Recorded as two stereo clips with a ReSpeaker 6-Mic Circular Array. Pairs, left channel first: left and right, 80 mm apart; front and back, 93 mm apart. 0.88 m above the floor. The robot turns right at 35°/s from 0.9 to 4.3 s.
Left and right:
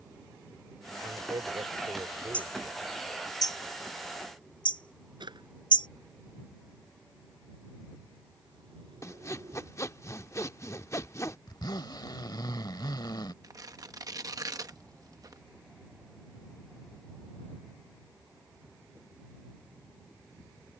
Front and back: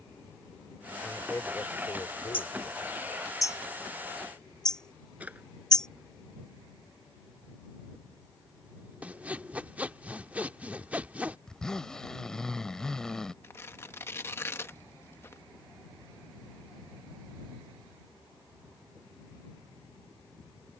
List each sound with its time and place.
1.0 s a man speaking: 80° right; by 3.0 s 10° right
2.3 s hammering: 15° left; by 5.9 s 85° left
5.2 s a drawer: 105° right
9.0 s sawing: 115° left
11.5 s a zipper: 85° left
13.4 s tearing paper: 60° right